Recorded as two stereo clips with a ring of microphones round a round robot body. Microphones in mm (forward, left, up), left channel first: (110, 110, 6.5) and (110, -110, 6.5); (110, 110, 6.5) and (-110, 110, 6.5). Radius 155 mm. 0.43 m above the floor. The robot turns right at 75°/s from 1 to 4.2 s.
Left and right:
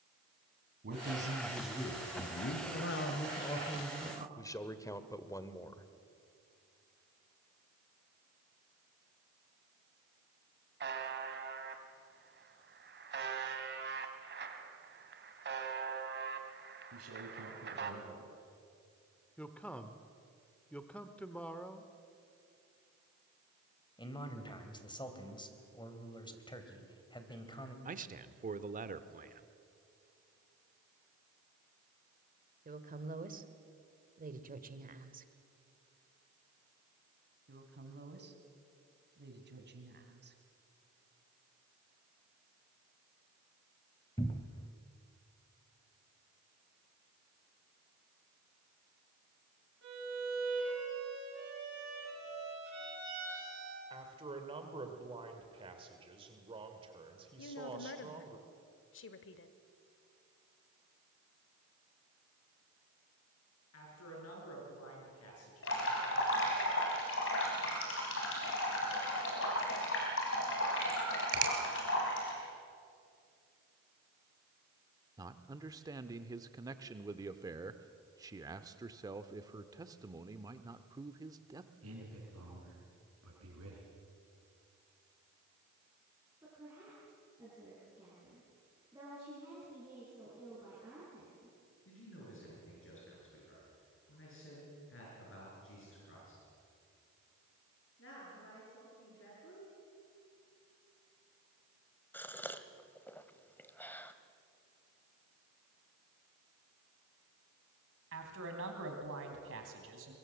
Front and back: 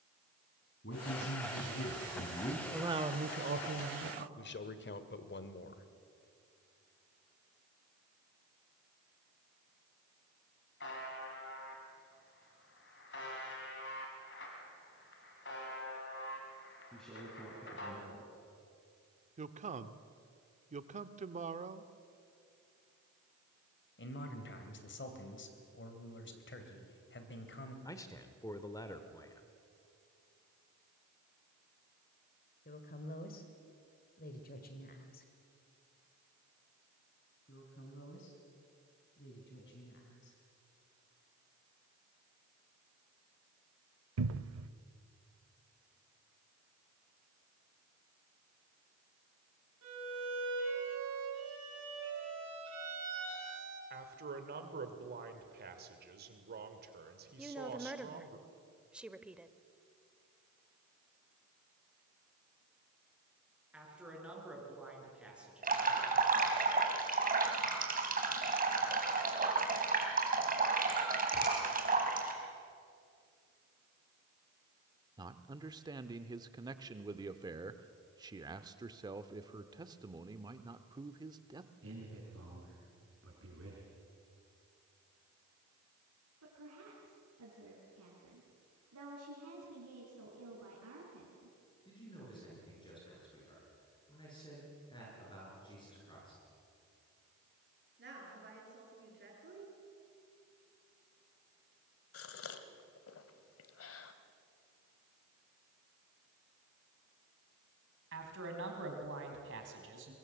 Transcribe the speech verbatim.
We shall recount but one more. We shall recount but one more. You'll come. You'll come tomorrow? In modern times, the sultans, or rulers of Turkey, have been common. I stand for the latter plan. You will come, Lois? Lady Georgina asked. You will come, Lois? Lady Georgina asked. After a number of blind passages and wrong turns, he you saw know the murderer, stronger. She repeated. After a number of blind passages. Not understanding his connection with the affair, she asked herself if her testimony might not prove his death. Anything longer, but be ready. But perhaps, observed Catherine, though she has behaved so ill by our hands. Did you notice anything just now, sweetheart, when I said that about Jesus Christ? Now, have I told you dreadfully? After a number of blind passages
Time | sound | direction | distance
0.8 | a man speaking | 50° right | 3 m
2.7 | a woman speaking | 100° left | 1.2 m
4.4 | a man speaking | 15° left | 1.5 m
10.8 | a buzzer | 55° right | 2 m
16.9 | a man speaking | 90° right | 3.5 m
19.4 | a man speaking | 170° left | 0.9 m
24.0 | a man speaking | 25° left | 3 m
27.9 | a man speaking | 70° right | 1.1 m
32.6 | a woman speaking | 50° right | 1.7 m
37.5 | a woman speaking | 55° right | 3 m
44.2 | a cupboard door | 165° left | 0.7 m
49.8 | a violin | 145° right | 7 m
53.9 | a man speaking | 155° right | 1.8 m
57.4 | a woman speaking | 95° left | 1.3 m
63.7 | a man speaking | 95° left | 7 m
65.6 | dripping | 130° left | 4 m
71.3 | a finger snap | 110° right | 2.5 m
75.2 | a man speaking | 140° right | 0.8 m
81.8 | a man speaking | 130° right | 6 m
86.4 | a woman speaking | 170° right | 5 m
91.8 | a man speaking | 70° left | 8 m
98.0 | a woman speaking | 145° left | 8.5 m
102.1 | a gasp | 10° left | 1.4 m
108.1 | a man speaking | 135° right | 3 m